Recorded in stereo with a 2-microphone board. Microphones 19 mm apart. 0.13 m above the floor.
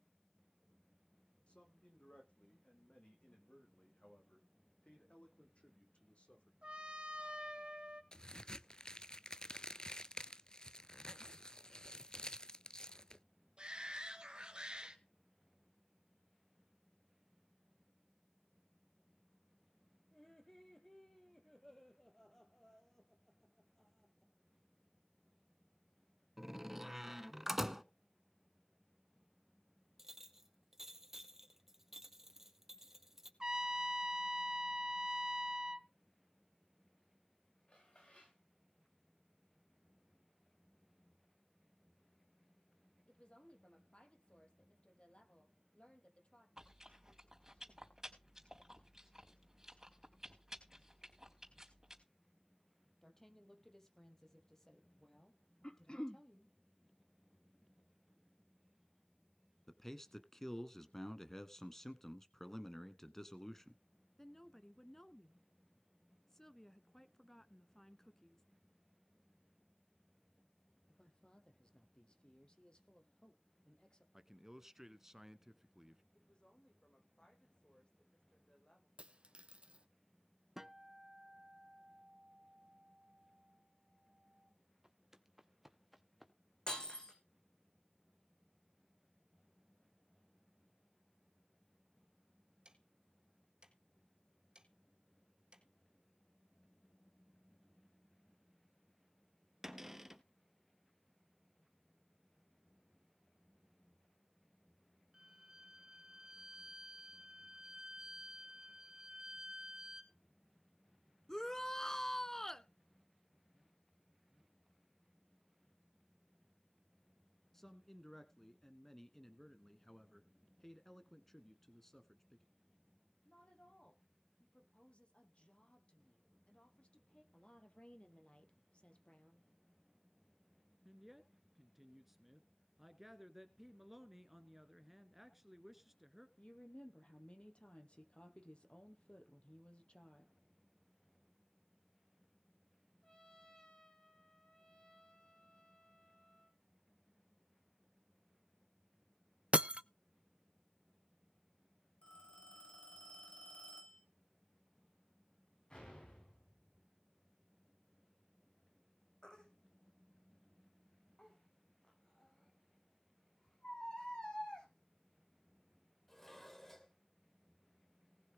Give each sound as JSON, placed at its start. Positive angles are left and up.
{"t": 1.5, "sound": "a man speaking", "side_deg": 80, "distance_m": 8.5}
{"t": 6.6, "sound": "a trumpet", "side_deg": -60, "distance_m": 3.5}
{"t": 8.1, "sound": "a crack", "side_deg": 50, "distance_m": 0.5}
{"t": 13.6, "sound": "a shout", "side_deg": -50, "distance_m": 2.0}
{"t": 20.1, "sound": "laughter", "side_deg": 30, "distance_m": 3.5}
{"t": 26.4, "sound": "a door slam", "side_deg": -15, "distance_m": 1.2}
{"t": 30.0, "sound": "a clink", "side_deg": -25, "distance_m": 2.5}
{"t": 33.4, "sound": "a trumpet", "side_deg": -35, "distance_m": 0.7}
{"t": 37.7, "sound": "dishes clattering", "side_deg": 65, "distance_m": 9.5}
{"t": 43.1, "sound": "a woman speaking", "side_deg": 70, "distance_m": 5.5}
{"t": 46.6, "sound": "chewing", "side_deg": -30, "distance_m": 4.0}
{"t": 53.0, "sound": "a woman speaking", "side_deg": 30, "distance_m": 4.5}
{"t": 55.6, "sound": "throat clearing", "side_deg": 45, "distance_m": 1.4}
{"t": 59.7, "sound": "a man speaking", "side_deg": 20, "distance_m": 1.2}
{"t": 64.2, "sound": "a woman speaking", "side_deg": 15, "distance_m": 1.2}
{"t": 70.9, "sound": "a man speaking", "side_deg": 60, "distance_m": 4.0}
{"t": 74.1, "sound": "a man speaking", "side_deg": -20, "distance_m": 1.2}
{"t": 76.1, "sound": "a woman speaking", "side_deg": 60, "distance_m": 8.0}
{"t": 79.0, "sound": "a dropped coin", "side_deg": -75, "distance_m": 1.7}
{"t": 80.6, "sound": "a guitar", "side_deg": -20, "distance_m": 0.7}
{"t": 84.8, "sound": "footsteps", "side_deg": -25, "distance_m": 2.0}
{"t": 86.7, "sound": "breaking glass", "side_deg": 50, "distance_m": 6.0}
{"t": 92.7, "sound": "ticking", "side_deg": -45, "distance_m": 3.5}
{"t": 99.6, "sound": "a cupboard door", "side_deg": -10, "distance_m": 1.7}
{"t": 105.1, "sound": "a violin", "side_deg": -40, "distance_m": 3.0}
{"t": 111.3, "sound": "a shout", "side_deg": 20, "distance_m": 1.3}
{"t": 117.5, "sound": "a man speaking", "side_deg": 15, "distance_m": 1.3}
{"t": 123.2, "sound": "a woman speaking", "side_deg": 75, "distance_m": 6.0}
{"t": 127.3, "sound": "a woman speaking", "side_deg": 65, "distance_m": 3.5}
{"t": 130.8, "sound": "a man speaking", "side_deg": -5, "distance_m": 1.5}
{"t": 136.4, "sound": "a woman speaking", "side_deg": 65, "distance_m": 4.0}
{"t": 143.0, "sound": "a trumpet", "side_deg": 50, "distance_m": 4.5}
{"t": 149.5, "sound": "breaking glass", "side_deg": -80, "distance_m": 0.6}
{"t": 152.0, "sound": "a phone ringing", "side_deg": 70, "distance_m": 7.5}
{"t": 155.7, "sound": "an explosion", "side_deg": 60, "distance_m": 9.0}
{"t": 159.2, "sound": "a baby crying", "side_deg": 55, "distance_m": 6.5}
{"t": 166.1, "sound": "dishes clattering", "side_deg": 10, "distance_m": 3.0}